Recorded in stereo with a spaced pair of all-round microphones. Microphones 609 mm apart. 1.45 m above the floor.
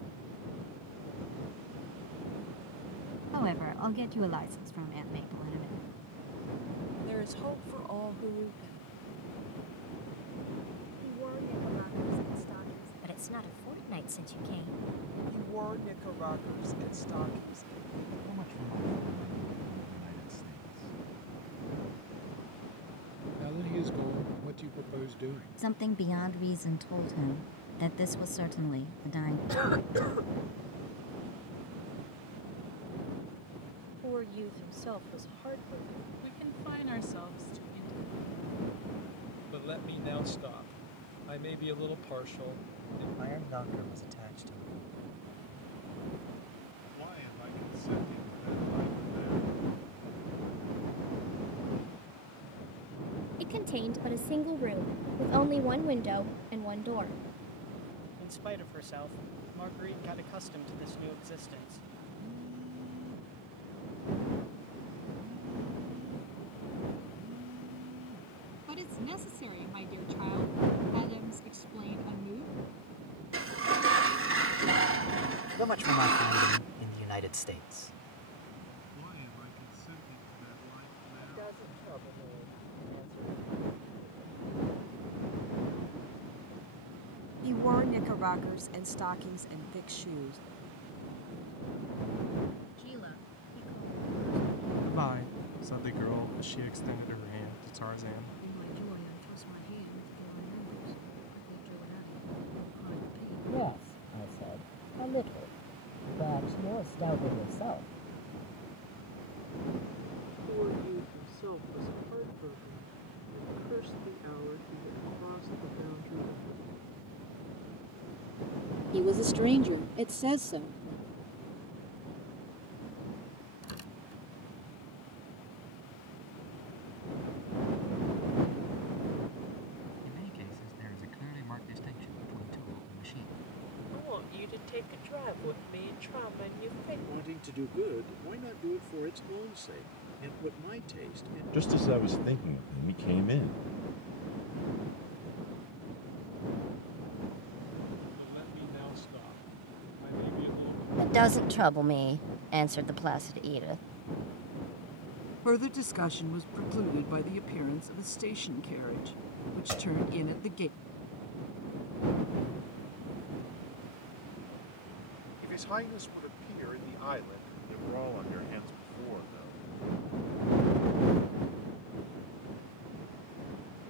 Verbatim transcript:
However, I'll get you a license from Aunt Maple in a minute. There is hope for all who repent. You were knickerbockers and stockings, but it's not a fortnight since you came. You wore knickerbockers and stockings. How much for my United States? Now that he is gone, what do you propose doing? Something beyond reason told him that this was certainly a dying. Poor youth himself was heartbroken. We confine ourselves to India. But let me now stop. I may be a little partial. The Iron Doctor was attached to me. Why am I consenting to that life there? It contained but a single room, with only one window and one door. In spite of herself, Marguerite got accustomed to this new existence. But it's necessary, my dear child, Adams explained unmoved. So much for my finding in the United States. Why am I consenting to that life now? Doesn't trouble me. He wore knickerbockers and stockings and thick shoes. Gila, he called. Goodbye, said the girl as she extended her hand to Tarzan. In my joy, I tossed my hand to my members. I thought you were having a hard pain. Yes, I said, a little. But you're stouter yourself. Poor youth himself was heartbroken and cursed the hour he had crossed the boundary of the. He was a stranger. It says so. In many cases, there is a clearly marked distinction between tool and machine. I want you to take a drive with me and try my new thing. Wanting to do good, why not do it for its own sake? And with my taste. And just as I was thinking of him, he came in. It doesn't trouble me, answered the placid Edith. Further discussion was precluded by the appearance of a station carriage, which turned in at the gate. If His Highness would appear in the island, they were all on their hands before, though.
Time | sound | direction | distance
3.3 | a woman speaking | 35° right (ahead or behind) | ?
7.1 | a woman speaking | 80° right | ?
11.0 | a woman speaking | 70° right (ahead or behind) | ?
13.0 | a woman speaking | 60° left (ahead or behind) | ?
15.3 | a woman speaking | 65° right (ahead or behind) | ?
18.2 | a man speaking | 40° right (ahead or behind) | ?
23.4 | a man speaking | 20° right (ahead or behind) | ?
25.6 | a woman speaking | 35° left (ahead or behind) | ?
29.5 | a cough | 60° left (ahead or behind) | ?
34.0 | a woman speaking | 70° right (ahead or behind) | ?
36.2 | a woman speaking | 70° left (ahead or behind) | ?
39.5 | a man speaking | 65° left (ahead or behind) | ?
43.2 | a man speaking | 55° left (ahead or behind) | ?
46.9 | a man speaking | 60° left (ahead or behind) | ?
53.4 | a woman speaking | 15° right (ahead or behind) | ?
58.2 | a man speaking | 75° right (ahead or behind) | ?
62.1 | a phone buzzing | 35° right (ahead or behind) | ?
68.7 | a woman speaking | 10° right (ahead or behind) | ?
73.3 | a sliding door | 20° right (ahead or behind) | ?
75.6 | a man speaking | 70° left (ahead or behind) | ?
78.9 | a man speaking | 25° right (ahead or behind) | ?
81.2 | a woman speaking | 80° left | ?
87.4 | a woman speaking | 35° right (ahead or behind) | ?
92.8 | a woman speaking | 20° left (ahead or behind) | ?
94.8 | a man speaking | 40° left (ahead or behind) | ?
98.4 | a woman speaking | 75° left (ahead or behind) | ?
103.5 | a man speaking | 10° left (ahead or behind) | ?
110.5 | a woman speaking | 25° right (ahead or behind) | ?
118.9 | a woman speaking | 10° right (ahead or behind) | ?
123.6 | tearing paper | 85° left | ?
130.0 | a man speaking | 35° left (ahead or behind) | ?
133.9 | a woman speaking | 75° right (ahead or behind) | ?
137.1 | a man speaking | 15° right (ahead or behind) | ?
141.5 | a man speaking | 75° left (ahead or behind) | ?
148.2 | a man speaking | 45° right (ahead or behind) | ?
151.0 | a woman speaking | 50° right (ahead or behind) | ?
155.4 | a woman speaking | 30° left (ahead or behind) | ?
159.7 | a pop | 70° right (ahead or behind) | ?
165.4 | a man speaking | 80° left | ?
167.7 | a man speaking | 65° right (ahead or behind) | ?